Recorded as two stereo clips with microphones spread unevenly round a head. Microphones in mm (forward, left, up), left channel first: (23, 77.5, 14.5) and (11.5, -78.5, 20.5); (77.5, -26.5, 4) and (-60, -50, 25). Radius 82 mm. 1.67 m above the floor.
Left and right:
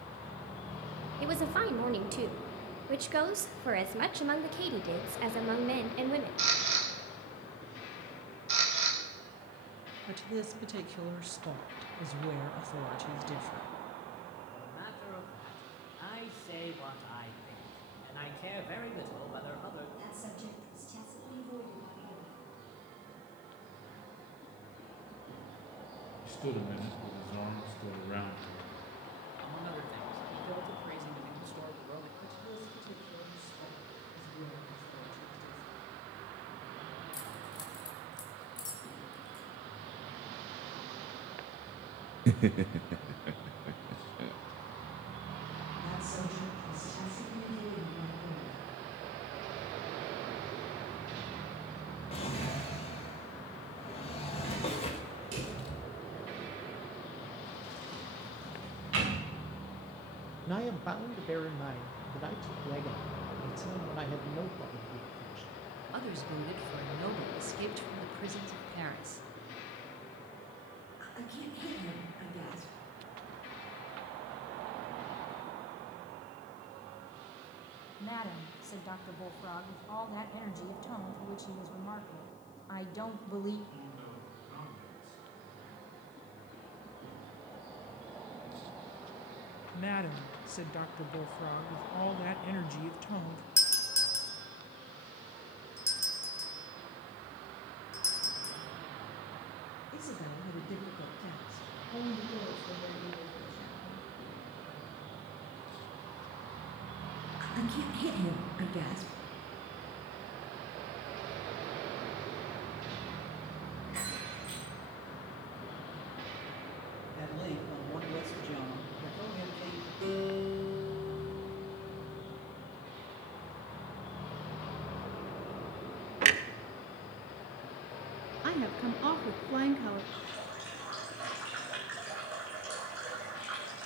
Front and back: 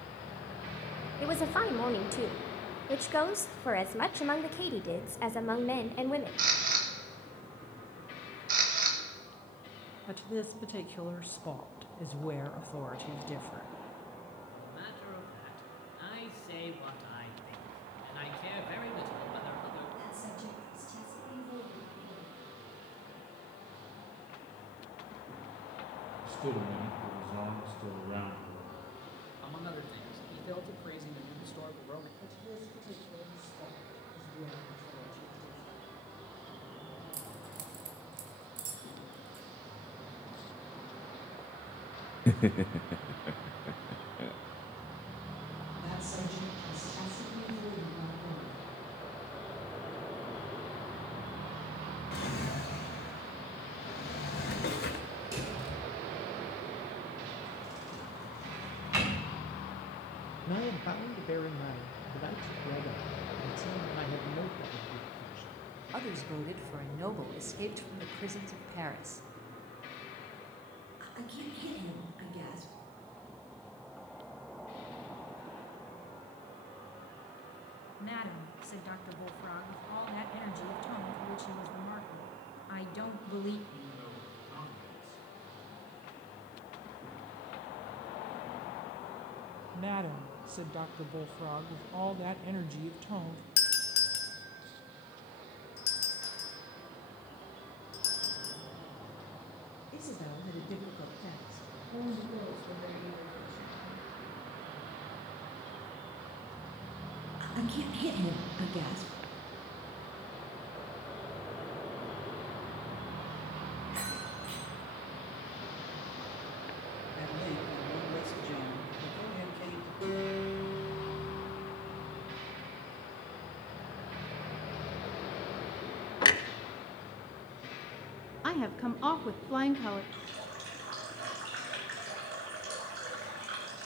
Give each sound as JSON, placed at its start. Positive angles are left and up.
{"t": 1.2, "sound": "a woman speaking", "azimuth_deg": -70, "distance_m": 0.9}
{"t": 6.4, "sound": "a camera shutter", "azimuth_deg": -150, "distance_m": 3.0}
{"t": 10.1, "sound": "a woman speaking", "azimuth_deg": -70, "distance_m": 0.8}
{"t": 14.5, "sound": "a man speaking", "azimuth_deg": 10, "distance_m": 2.0}
{"t": 20.0, "sound": "a woman speaking", "azimuth_deg": -150, "distance_m": 8.0}
{"t": 26.2, "sound": "a man speaking", "azimuth_deg": 130, "distance_m": 1.7}
{"t": 29.4, "sound": "a man speaking", "azimuth_deg": -50, "distance_m": 1.7}
{"t": 32.2, "sound": "a woman speaking", "azimuth_deg": 115, "distance_m": 3.5}
{"t": 37.1, "sound": "keys jangling", "azimuth_deg": 155, "distance_m": 1.6}
{"t": 42.3, "sound": "laughter", "azimuth_deg": -70, "distance_m": 0.5}
{"t": 45.8, "sound": "a woman speaking", "azimuth_deg": -130, "distance_m": 7.5}
{"t": 52.1, "sound": "a drawer", "azimuth_deg": 35, "distance_m": 1.4}
{"t": 55.3, "sound": "a drawer", "azimuth_deg": -105, "distance_m": 7.0}
{"t": 60.5, "sound": "a man speaking", "azimuth_deg": -5, "distance_m": 0.8}
{"t": 65.9, "sound": "a woman speaking", "azimuth_deg": -100, "distance_m": 1.3}
{"t": 71.0, "sound": "a woman speaking", "azimuth_deg": 160, "distance_m": 4.5}
{"t": 78.0, "sound": "a woman speaking", "azimuth_deg": 15, "distance_m": 1.4}
{"t": 83.7, "sound": "a man speaking", "azimuth_deg": -100, "distance_m": 6.5}
{"t": 89.7, "sound": "a woman speaking", "azimuth_deg": 125, "distance_m": 0.5}
{"t": 93.6, "sound": "a doorbell", "azimuth_deg": 10, "distance_m": 2.0}
{"t": 99.9, "sound": "a woman speaking", "azimuth_deg": 60, "distance_m": 1.4}
{"t": 101.9, "sound": "a woman speaking", "azimuth_deg": 150, "distance_m": 2.0}
{"t": 107.4, "sound": "a woman speaking", "azimuth_deg": -130, "distance_m": 1.5}
{"t": 113.9, "sound": "a bell", "azimuth_deg": -125, "distance_m": 9.5}
{"t": 117.1, "sound": "a man speaking", "azimuth_deg": 35, "distance_m": 3.0}
{"t": 120.0, "sound": "a guitar", "azimuth_deg": -120, "distance_m": 6.5}
{"t": 126.2, "sound": "a clunk", "azimuth_deg": -55, "distance_m": 0.7}
{"t": 128.4, "sound": "a woman speaking", "azimuth_deg": -80, "distance_m": 0.7}
{"t": 130.1, "sound": "a running tap", "azimuth_deg": -170, "distance_m": 6.0}